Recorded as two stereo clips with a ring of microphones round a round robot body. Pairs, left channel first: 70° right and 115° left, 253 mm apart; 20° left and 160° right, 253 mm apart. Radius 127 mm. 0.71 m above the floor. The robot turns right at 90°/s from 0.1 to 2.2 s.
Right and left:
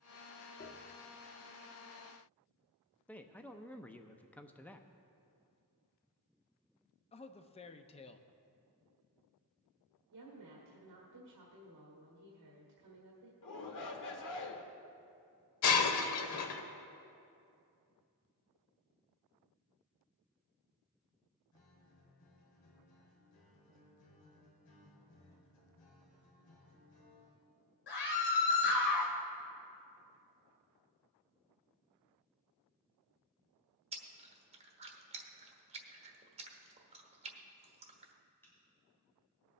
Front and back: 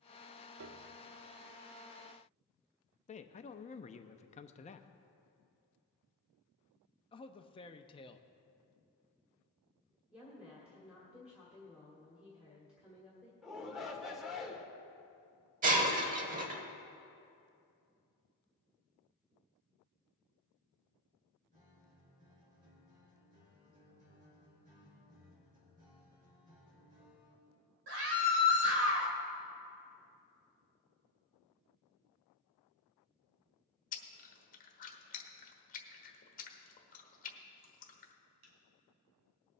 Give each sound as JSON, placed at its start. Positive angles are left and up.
{"t": 0.6, "sound": "a piano", "azimuth_deg": -130, "distance_m": 0.6}
{"t": 3.1, "sound": "a man speaking", "azimuth_deg": 10, "distance_m": 0.5}
{"t": 7.1, "sound": "a man speaking", "azimuth_deg": -25, "distance_m": 0.5}
{"t": 10.1, "sound": "a woman speaking", "azimuth_deg": 120, "distance_m": 1.8}
{"t": 13.4, "sound": "a shout", "azimuth_deg": -70, "distance_m": 1.7}
{"t": 15.6, "sound": "breaking glass", "azimuth_deg": -95, "distance_m": 1.0}
{"t": 21.5, "sound": "a guitar", "azimuth_deg": -95, "distance_m": 3.5}
{"t": 27.9, "sound": "a scream", "azimuth_deg": -115, "distance_m": 2.5}
{"t": 33.9, "sound": "chewing", "azimuth_deg": 60, "distance_m": 1.1}
{"t": 38.4, "sound": "a camera shutter", "azimuth_deg": -150, "distance_m": 3.0}